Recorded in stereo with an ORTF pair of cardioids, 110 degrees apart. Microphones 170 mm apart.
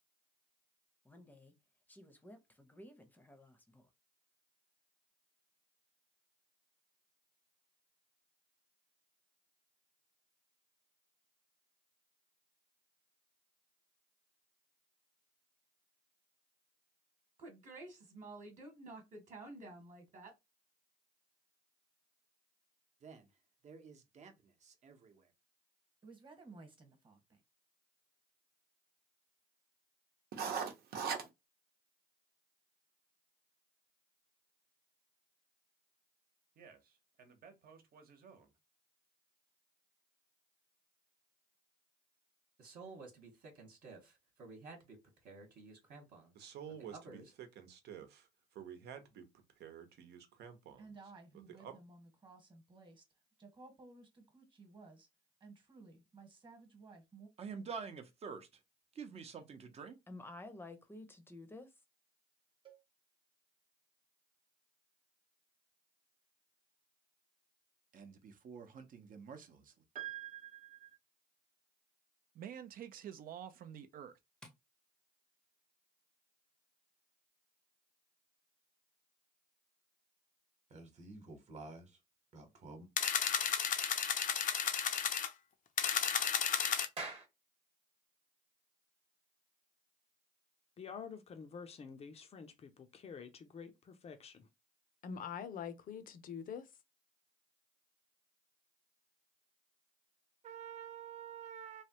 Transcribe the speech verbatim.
One day she was whipped for grieving for her lost book. Good gracious, Molly, don't knock the town down like that. Then there is dampness everywhere. It was rather moist in the fog bank. Yes, and the bedpost was his own. The sole was to be thick and stiff, for we had to be prepared to use crampons. The sole the was uppers, to be thick and stiff, for we had to be prepared to use crampons. And I, who read them on the cross and blazed, Jacopo Rusticucci was, and truly, my savage wife more... I am dying of thirst. Give me something to drink. Am I likely to do this? And before hunting them mercilessly. Man takes his law from the earth. As the eagle flies, about twelve. The art of conversing these French people carry to great perfection. Am I likely to do this?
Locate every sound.
1.1 s a woman speaking: 10° left, 0.8 m
17.4 s a woman speaking: 40° right, 1.2 m
23.0 s a man speaking: 40° right, 0.9 m
26.0 s a woman speaking: 30° right, 1.3 m
30.3 s writing: 65° right, 0.9 m
36.5 s a man speaking: 55° right, 1.0 m
42.6 s a man speaking: 50° right, 1.2 m
46.4 s a man speaking: 70° right, 0.9 m
50.8 s a woman speaking: 25° right, 1.3 m
57.4 s a man speaking: 35° right, 0.7 m
60.1 s a woman speaking: 15° left, 0.7 m
62.6 s a cowbell: 30° right, 0.7 m
67.9 s a man speaking: 50° right, 0.8 m
70.0 s a piano: 50° right, 0.9 m
72.3 s a man speaking: 55° right, 0.6 m
74.4 s tapping: 5° left, 0.7 m
80.7 s a man speaking: 40° right, 1.2 m
83.0 s a camera shutter: 45° left, 0.5 m
87.0 s a clap: 35° right, 1.2 m
90.8 s a woman speaking: 35° left, 0.5 m
95.0 s a woman speaking: 50° left, 0.7 m
100.4 s a trumpet: 40° right, 0.6 m